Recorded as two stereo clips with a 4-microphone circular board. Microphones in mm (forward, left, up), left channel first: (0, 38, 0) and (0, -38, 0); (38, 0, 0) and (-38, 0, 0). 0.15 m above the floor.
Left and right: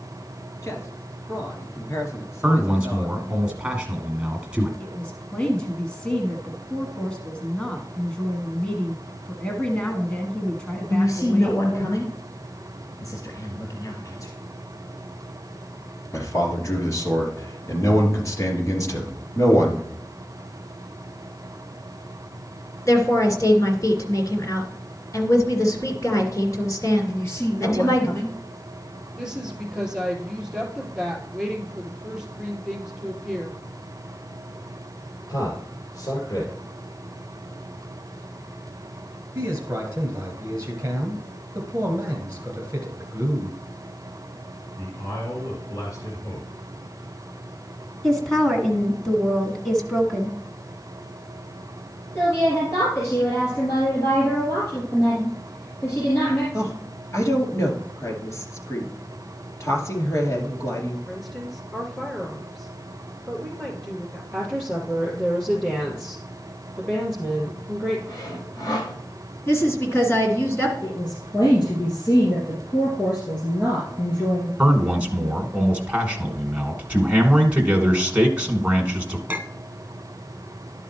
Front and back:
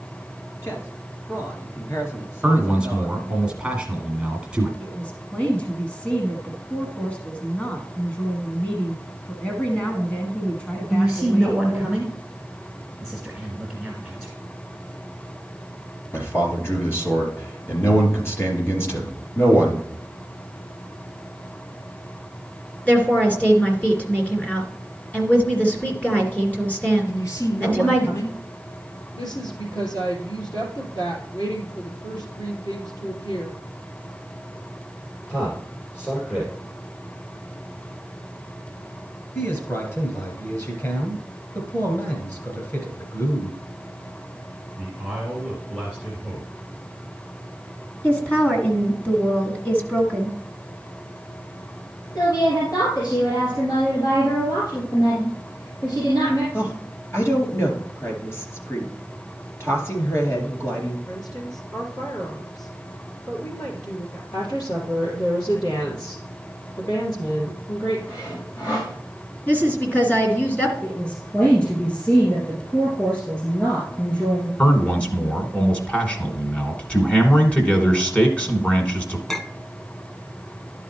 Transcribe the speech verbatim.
Just broad comparison. Turned once more, almost passionately now, to Judy. It was plain to be seen that the poor horse was not enjoying the meeting, for every now and then he would try to back away. You see no one coming? Sister Anne looking out. My father drew his sword, and no one could stand against him. No one. Therefore I stayed my feet to make him out, and with me the sweet guide came to a stand. You see no one my... coming? This is because I've used up the fat, waiting for the first green things to appear. Ah, sacre. Be as bright and lively as you can. The poor man's got a fit of the gloom. The Isle of Blasted Hope. His power in the world is broken. Sylvia had thought that she would ask her mother to buy her a watch with the money, but she did not remember. Oh, I don't know, cried Missus Creed, tossing her head and gliding. For instance, our firearms. But we might do without. After supper, there was a dance. The bandsmen from Great. This is because I have used up. It was plain to be seen that the poor horse was not enjoying the. Turned once more, almost passionately now, to hammering together stakes and branches to.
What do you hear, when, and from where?
0.6 s a man speaking: 45° left, 2.5 m
2.4 s a man speaking: 130° right, 1.6 m
4.8 s a woman speaking: 35° left, 1.0 m
10.9 s a man speaking: 95° left, 1.5 m
16.1 s a man speaking: 50° left, 3 m
22.9 s a woman speaking: 65° left, 2 m
27.1 s a man speaking: 40° left, 2.5 m
29.2 s a woman speaking: 10° right, 2.5 m
35.3 s a man speaking: 65° left, 2.5 m
39.4 s a man speaking: 35° right, 2.0 m
44.8 s a man speaking: 80° left, 2 m
48.0 s a woman speaking: 20° left, 1.5 m
52.1 s a woman speaking: 35° left, 3.5 m
56.5 s a woman speaking: 50° left, 2 m
61.1 s a woman speaking: 5° left, 3 m
64.3 s a woman speaking: 10° left, 3 m
68.1 s sawing: 45° left, 3 m
69.5 s a woman speaking: 55° left, 2 m
70.8 s a woman speaking: 70° left, 4 m
74.6 s a man speaking: 45° right, 1.2 m
79.3 s a clink: 80° right, 0.7 m